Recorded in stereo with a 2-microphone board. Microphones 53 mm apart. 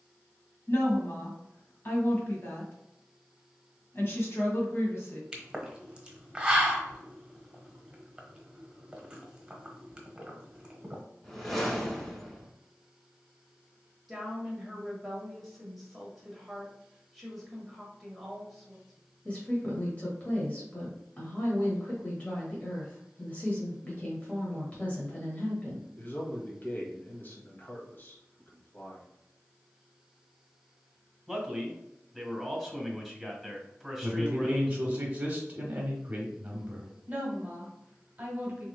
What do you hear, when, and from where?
0.7 s a woman speaking: 45° left (ahead or behind), 1.6 m
5.3 s a pop: 15° right (ahead or behind), 1.0 m
11.2 s a whoosh: 5° left (ahead or behind), 1.2 m
14.1 s a woman speaking: centre (ahead or behind), 1.4 m
19.2 s a woman speaking: 30° left (ahead or behind), 1.3 m
26.0 s a man speaking: 35° left (ahead or behind), 1.3 m
31.3 s a man speaking: 5° left (ahead or behind), 1.7 m
34.0 s a man speaking: 30° right (ahead or behind), 1.2 m
37.1 s a woman speaking: 30° right (ahead or behind), 1.7 m